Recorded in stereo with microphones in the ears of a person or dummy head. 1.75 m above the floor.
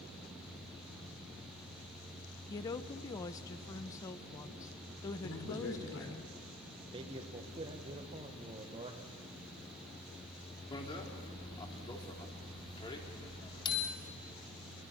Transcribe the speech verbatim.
He had opened the oyster for himself once, though it had closed again. Ready?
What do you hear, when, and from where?
2.5 s a woman speaking: 20° left (ahead or behind), 1.0 m
5.2 s a man speaking: 80° left, 5 m
6.9 s a man speaking: 30° right (ahead or behind), 2.0 m
10.7 s a bicycle bell: 25° left (ahead or behind), 3 m